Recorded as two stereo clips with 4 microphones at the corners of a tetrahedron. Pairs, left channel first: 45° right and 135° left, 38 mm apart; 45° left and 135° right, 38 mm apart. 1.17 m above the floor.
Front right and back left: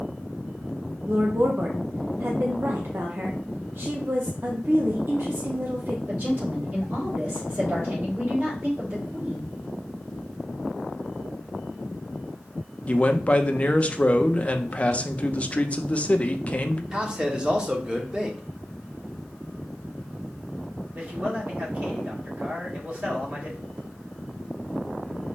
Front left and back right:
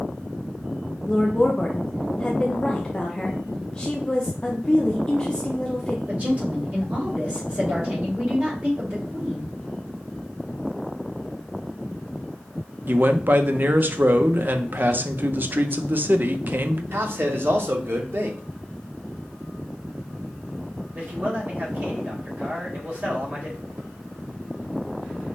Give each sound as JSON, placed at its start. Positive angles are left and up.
{"t": 1.1, "sound": "a woman speaking", "azimuth_deg": 110, "distance_m": 0.6}
{"t": 6.1, "sound": "a woman speaking", "azimuth_deg": 170, "distance_m": 3.0}
{"t": 12.9, "sound": "a man speaking", "azimuth_deg": -100, "distance_m": 0.6}
{"t": 16.9, "sound": "a man speaking", "azimuth_deg": -155, "distance_m": 1.2}
{"t": 20.9, "sound": "a man speaking", "azimuth_deg": 175, "distance_m": 2.5}